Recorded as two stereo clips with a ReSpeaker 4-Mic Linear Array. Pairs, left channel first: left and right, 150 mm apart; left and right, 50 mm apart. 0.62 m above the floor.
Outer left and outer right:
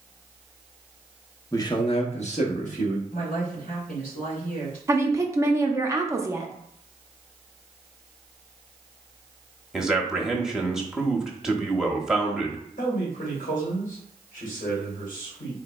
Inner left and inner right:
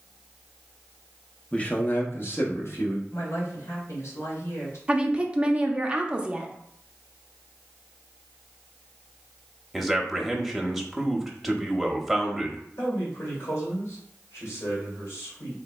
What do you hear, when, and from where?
1.5 s a man speaking: 20° left (ahead or behind), 0.6 m; by 3.0 s 65° left (ahead or behind), 1.3 m
3.1 s a woman speaking: 70° left (ahead or behind), 2.5 m
4.9 s a woman speaking: 20° right (ahead or behind), 0.6 m
9.7 s a man speaking: 5° right (ahead or behind), 0.8 m
12.8 s a man speaking: 65° left (ahead or behind), 2.5 m